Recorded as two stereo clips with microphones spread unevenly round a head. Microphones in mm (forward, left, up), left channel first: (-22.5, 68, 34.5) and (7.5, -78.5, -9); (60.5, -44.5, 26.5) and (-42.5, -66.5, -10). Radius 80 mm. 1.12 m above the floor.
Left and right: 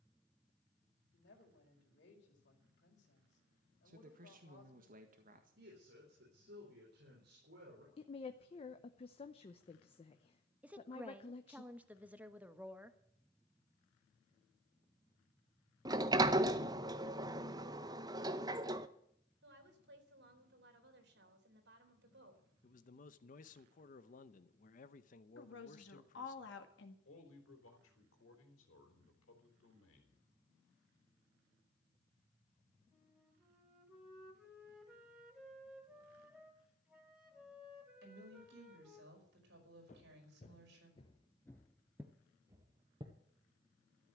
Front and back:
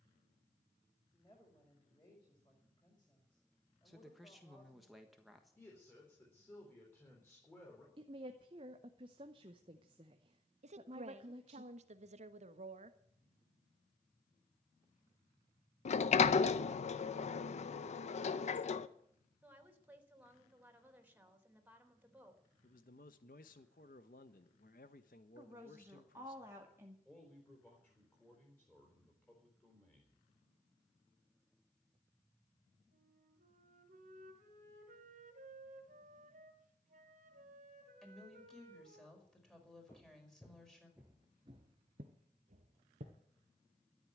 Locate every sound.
1.1 s a woman speaking: 80° left, 4.5 m
3.9 s a man speaking: 85° right, 1.5 m
5.6 s a man speaking: 60° right, 4 m
8.0 s a woman speaking: 160° left, 0.7 m
10.6 s a woman speaking: 160° right, 1.1 m
15.8 s a sliding door: 15° right, 0.7 m
19.4 s a woman speaking: 90° right, 3.5 m
22.6 s a man speaking: 55° left, 0.8 m
25.4 s a woman speaking: 120° left, 2.0 m
27.1 s a man speaking: 95° left, 4 m
32.9 s a flute: 170° right, 2.5 m
38.0 s a woman speaking: 75° right, 5 m
39.9 s footsteps: 70° left, 2.5 m; by 43.1 s 145° right, 2.5 m